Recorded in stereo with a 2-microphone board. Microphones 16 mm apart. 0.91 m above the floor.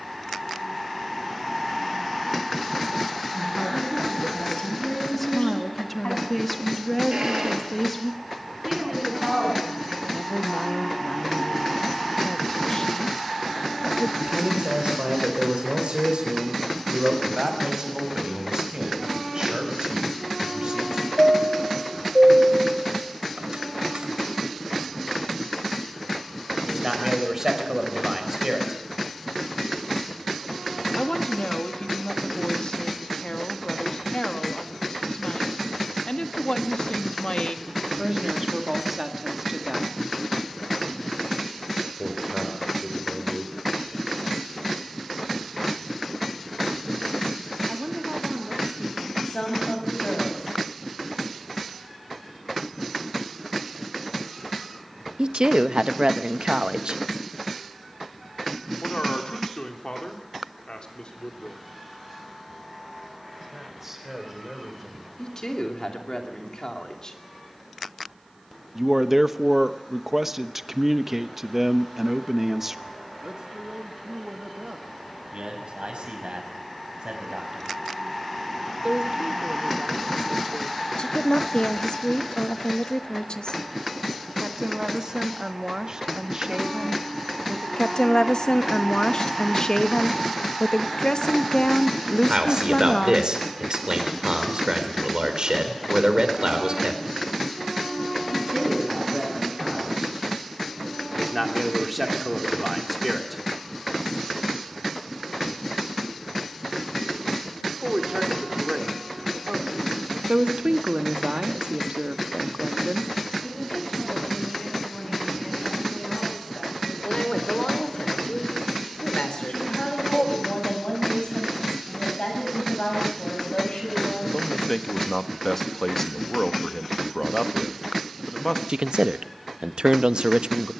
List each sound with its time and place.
3.3 s a woman speaking: 75° left (ahead or behind), 7.5 m
5.1 s a woman speaking: 5° left (ahead or behind), 1.7 m
7.1 s a drawer: 50° right (ahead or behind), 5 m
8.6 s a woman speaking: 20° right (ahead or behind), 9.5 m
10.1 s a woman speaking: 40° left (ahead or behind), 0.9 m
14.2 s a man speaking: 75° right (ahead or behind), 4.5 m
17.2 s a man speaking: 45° right (ahead or behind), 5.5 m
21.2 s a chime: 80° right, 2 m
26.6 s a man speaking: 25° right (ahead or behind), 4 m
31.0 s a woman speaking: 65° left (ahead or behind), 1.6 m
37.8 s a woman speaking: 15° right (ahead or behind), 2 m
42.0 s a man speaking: 30° right (ahead or behind), 2.5 m
47.7 s a woman speaking: 55° right (ahead or behind), 2 m
49.2 s a woman speaking: 55° left (ahead or behind), 5.5 m
55.2 s a woman speaking: 60° right (ahead or behind), 0.7 m
58.8 s a man speaking: 60° left (ahead or behind), 3 m
63.5 s a man speaking: 25° right (ahead or behind), 4.5 m
65.2 s a woman speaking: 35° left (ahead or behind), 2.5 m
68.8 s a man speaking: 20° right (ahead or behind), 0.9 m
73.2 s a man speaking: 60° right (ahead or behind), 1.3 m
75.3 s a man speaking: 85° right, 5 m
78.8 s a woman speaking: 55° right (ahead or behind), 1.5 m
81.0 s a woman speaking: 70° left (ahead or behind), 0.9 m
84.4 s a woman speaking: 40° right (ahead or behind), 1.4 m
87.8 s a woman speaking: 45° left (ahead or behind), 1.0 m
92.3 s a man speaking: 60° right (ahead or behind), 3.5 m
98.3 s a woman speaking: 35° right (ahead or behind), 8.5 m
101.2 s a man speaking: 5° left (ahead or behind), 2.5 m
107.7 s a man speaking: 45° right (ahead or behind), 2 m
110.3 s a woman speaking: 75° right (ahead or behind), 1.1 m
113.4 s a woman speaking: 55° left (ahead or behind), 10 m
117.0 s a man speaking: 75° left (ahead or behind), 4 m
119.5 s a woman speaking: 85° left, 7 m
124.3 s a man speaking: 30° left (ahead or behind), 1.2 m
128.7 s a man speaking: 65° right (ahead or behind), 0.6 m